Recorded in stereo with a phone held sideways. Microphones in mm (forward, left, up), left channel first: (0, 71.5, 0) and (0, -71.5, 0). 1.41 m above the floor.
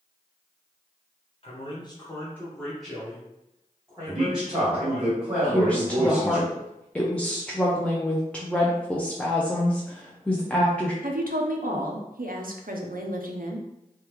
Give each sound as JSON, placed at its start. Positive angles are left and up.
{"t": 1.4, "sound": "a man speaking", "side_deg": 45, "distance_m": 1.0}
{"t": 4.1, "sound": "a man speaking", "side_deg": -35, "distance_m": 1.8}
{"t": 5.4, "sound": "a woman speaking", "side_deg": 10, "distance_m": 0.5}
{"t": 11.0, "sound": "a woman speaking", "side_deg": -80, "distance_m": 0.6}